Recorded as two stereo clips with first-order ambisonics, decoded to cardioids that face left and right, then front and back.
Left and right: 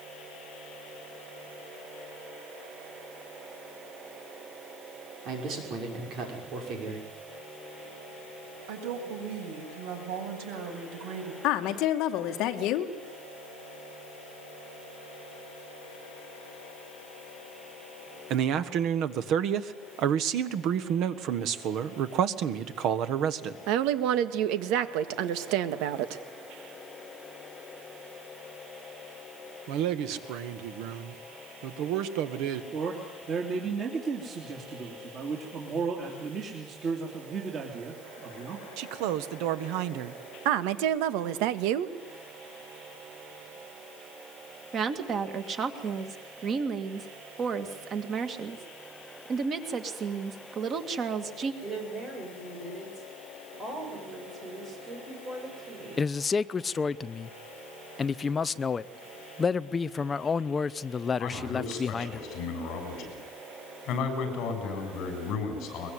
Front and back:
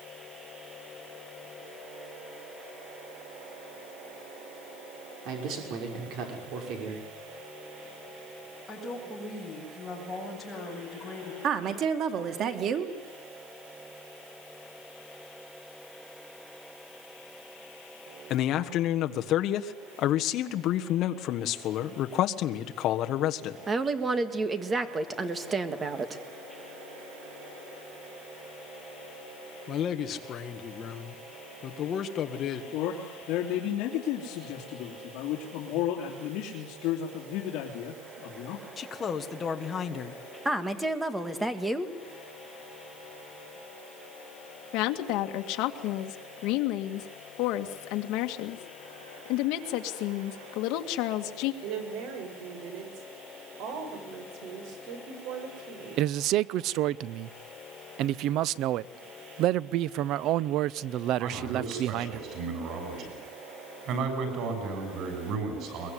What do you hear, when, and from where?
5.2 s a man speaking: 140° right, 6 m
8.7 s a woman speaking: 80° right, 8.5 m
11.4 s a woman speaking: 130° left, 2 m
18.3 s a man speaking: 45° right, 1.4 m
23.7 s a woman speaking: 110° right, 1.7 m
29.7 s a man speaking: 60° right, 1.9 m
32.7 s a man speaking: 35° right, 3 m
38.8 s a man speaking: 70° right, 1.7 m
40.5 s a woman speaking: 95° right, 1.7 m
44.7 s a woman speaking: 30° right, 2 m
51.6 s a woman speaking: 165° right, 7.5 m
56.0 s a man speaking: 160° left, 0.6 m
61.2 s a man speaking: 135° left, 7.5 m